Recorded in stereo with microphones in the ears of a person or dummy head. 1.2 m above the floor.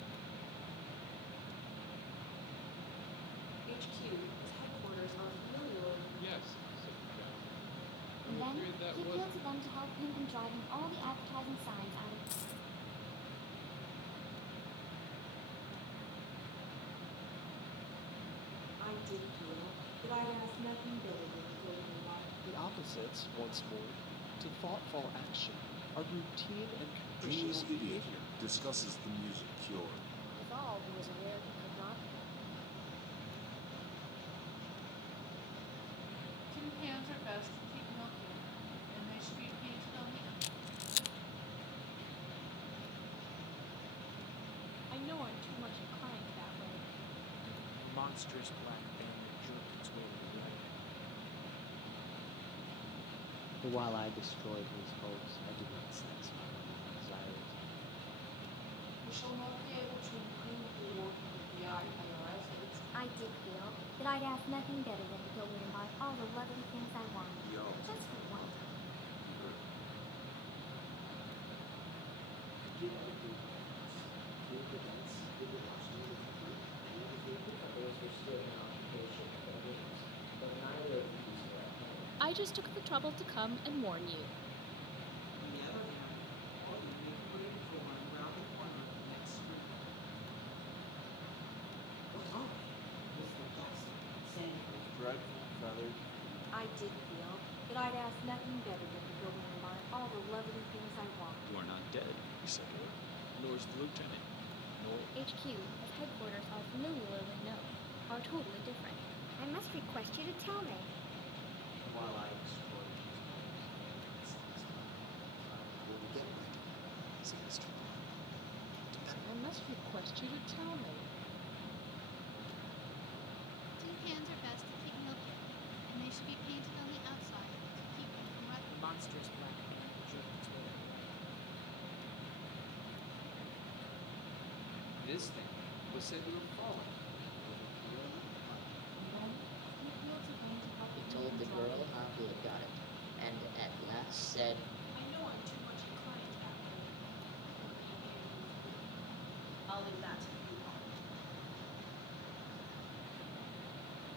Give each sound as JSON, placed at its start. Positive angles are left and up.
{"t": 3.7, "sound": "a woman speaking", "side_deg": 75, "distance_m": 5.0}
{"t": 6.2, "sound": "a man speaking", "side_deg": 55, "distance_m": 1.6}
{"t": 8.3, "sound": "a woman speaking", "side_deg": -25, "distance_m": 2.5}
{"t": 12.3, "sound": "a dropped coin", "side_deg": 60, "distance_m": 1.0}
{"t": 18.8, "sound": "a woman speaking", "side_deg": -40, "distance_m": 4.0}
{"t": 22.4, "sound": "a man speaking", "side_deg": 25, "distance_m": 1.1}
{"t": 27.2, "sound": "a man speaking", "side_deg": -15, "distance_m": 2.5}
{"t": 30.4, "sound": "a woman speaking", "side_deg": -20, "distance_m": 1.2}
{"t": 36.5, "sound": "a woman speaking", "side_deg": -5, "distance_m": 8.5}
{"t": 40.4, "sound": "a camera shutter", "side_deg": 70, "distance_m": 0.7}
{"t": 44.9, "sound": "a woman speaking", "side_deg": -10, "distance_m": 2.0}
{"t": 47.8, "sound": "a man speaking", "side_deg": 50, "distance_m": 1.2}
{"t": 53.6, "sound": "a man speaking", "side_deg": 20, "distance_m": 0.9}
{"t": 59.0, "sound": "a woman speaking", "side_deg": -5, "distance_m": 8.0}
{"t": 62.9, "sound": "a woman speaking", "side_deg": 5, "distance_m": 2.0}
{"t": 67.4, "sound": "a man speaking", "side_deg": 60, "distance_m": 2.5}
{"t": 72.7, "sound": "a man speaking", "side_deg": -50, "distance_m": 7.5}
{"t": 77.5, "sound": "a man speaking", "side_deg": 35, "distance_m": 4.5}
{"t": 82.2, "sound": "a woman speaking", "side_deg": -20, "distance_m": 0.8}
{"t": 85.4, "sound": "a woman speaking", "side_deg": 55, "distance_m": 10.0}
{"t": 92.1, "sound": "a man speaking", "side_deg": 20, "distance_m": 4.5}
{"t": 94.7, "sound": "a man speaking", "side_deg": 15, "distance_m": 2.5}
{"t": 96.5, "sound": "a woman speaking", "side_deg": 0, "distance_m": 4.0}
{"t": 101.4, "sound": "a man speaking", "side_deg": 65, "distance_m": 1.5}
{"t": 105.2, "sound": "a woman speaking", "side_deg": 5, "distance_m": 1.6}
{"t": 109.4, "sound": "a woman speaking", "side_deg": -10, "distance_m": 1.4}
{"t": 111.8, "sound": "a man speaking", "side_deg": -10, "distance_m": 8.5}
{"t": 115.7, "sound": "a man speaking", "side_deg": -75, "distance_m": 4.0}
{"t": 119.2, "sound": "a woman speaking", "side_deg": -20, "distance_m": 1.8}
{"t": 123.8, "sound": "a woman speaking", "side_deg": 65, "distance_m": 1.0}
{"t": 128.7, "sound": "a man speaking", "side_deg": 45, "distance_m": 1.6}
{"t": 135.0, "sound": "a man speaking", "side_deg": 60, "distance_m": 3.5}
{"t": 139.0, "sound": "a woman speaking", "side_deg": -90, "distance_m": 2.0}
{"t": 141.0, "sound": "a man speaking", "side_deg": -60, "distance_m": 3.0}
{"t": 144.9, "sound": "a woman speaking", "side_deg": 75, "distance_m": 7.0}
{"t": 149.7, "sound": "a woman speaking", "side_deg": 0, "distance_m": 8.0}